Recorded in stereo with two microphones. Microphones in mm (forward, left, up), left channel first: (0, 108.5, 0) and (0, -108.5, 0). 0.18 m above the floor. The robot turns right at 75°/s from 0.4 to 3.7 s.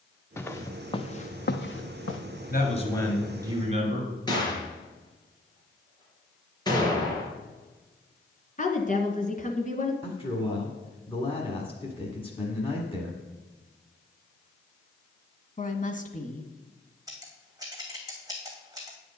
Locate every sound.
0.4 s footsteps: 10° left (ahead or behind), 0.7 m; by 2.2 s 85° left, 1.6 m
2.5 s a man speaking: 125° left, 2.5 m; by 4.1 s 145° right, 2.5 m
4.3 s a gunshot: 20° left (ahead or behind), 3.5 m
8.6 s a woman speaking: 40° left (ahead or behind), 1.9 m
10.0 s a man speaking: 25° left (ahead or behind), 1.4 m
15.6 s a woman speaking: 40° left (ahead or behind), 1.3 m
17.1 s scissors: 15° right (ahead or behind), 2.5 m